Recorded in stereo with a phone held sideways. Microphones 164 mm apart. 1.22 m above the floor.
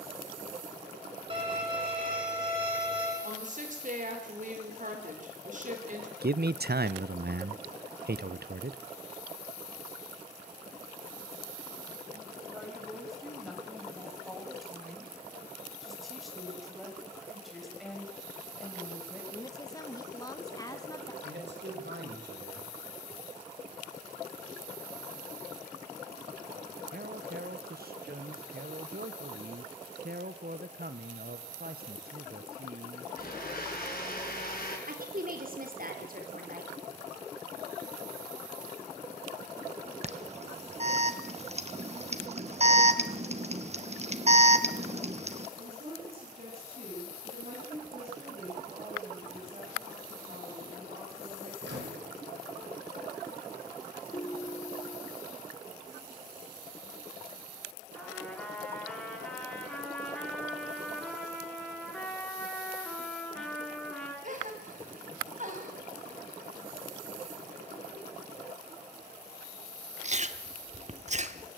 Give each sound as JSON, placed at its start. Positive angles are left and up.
{"t": 1.3, "sound": "a violin", "side_deg": -30, "distance_m": 7.5}
{"t": 3.2, "sound": "a woman speaking", "side_deg": -45, "distance_m": 4.5}
{"t": 6.2, "sound": "a man speaking", "side_deg": -65, "distance_m": 0.5}
{"t": 12.5, "sound": "a woman speaking", "side_deg": 0, "distance_m": 7.0}
{"t": 19.3, "sound": "a woman speaking", "side_deg": 20, "distance_m": 1.5}
{"t": 21.2, "sound": "a man speaking", "side_deg": -80, "distance_m": 5.0}
{"t": 26.9, "sound": "a man speaking", "side_deg": -60, "distance_m": 1.1}
{"t": 33.2, "sound": "a blender", "side_deg": 55, "distance_m": 4.5}
{"t": 34.9, "sound": "a woman speaking", "side_deg": -55, "distance_m": 4.0}
{"t": 40.0, "sound": "an alarm", "side_deg": -40, "distance_m": 1.2}
{"t": 45.6, "sound": "a woman speaking", "side_deg": -55, "distance_m": 9.0}
{"t": 51.6, "sound": "a microwave", "side_deg": -85, "distance_m": 6.0}
{"t": 54.1, "sound": "a ringtone", "side_deg": 25, "distance_m": 8.0}
{"t": 57.9, "sound": "a trumpet", "side_deg": 5, "distance_m": 7.5}
{"t": 64.2, "sound": "a gasp", "side_deg": -45, "distance_m": 3.5}
{"t": 70.0, "sound": "chewing", "side_deg": -40, "distance_m": 1.0}